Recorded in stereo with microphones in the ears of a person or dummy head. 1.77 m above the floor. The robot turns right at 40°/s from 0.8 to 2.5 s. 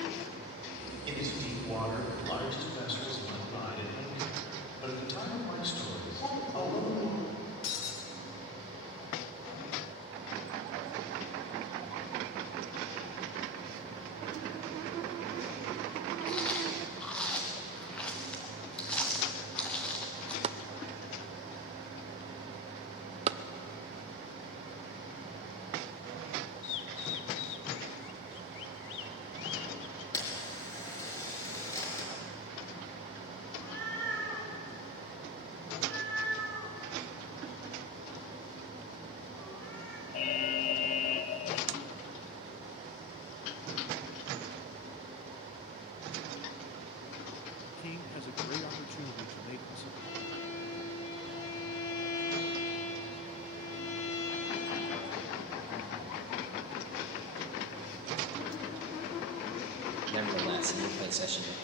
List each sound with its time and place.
1.1 s a man speaking: 30° right, 9 m; by 7.0 s 30° left, 9 m
6.0 s a woman speaking: 20° left (ahead or behind), 6.5 m
7.6 s breaking glass: 60° left (ahead or behind), 4.5 m
16.3 s chewing: 5° left (ahead or behind), 1.0 m
20.4 s chopping: 35° right (ahead or behind), 0.9 m
26.6 s a bird: 70° left (ahead or behind), 1.7 m
30.1 s a camera shutter: 15° left (ahead or behind), 5 m
33.5 s a cat meowing: 10° left (ahead or behind), 6 m
40.1 s an alarm: 35° left (ahead or behind), 0.5 m
41.7 s tapping: 60° right (ahead or behind), 0.5 m
47.6 s a man speaking: 30° left (ahead or behind), 0.7 m
50.0 s a violin: 65° left (ahead or behind), 3.5 m
60.1 s a man speaking: 25° right (ahead or behind), 2 m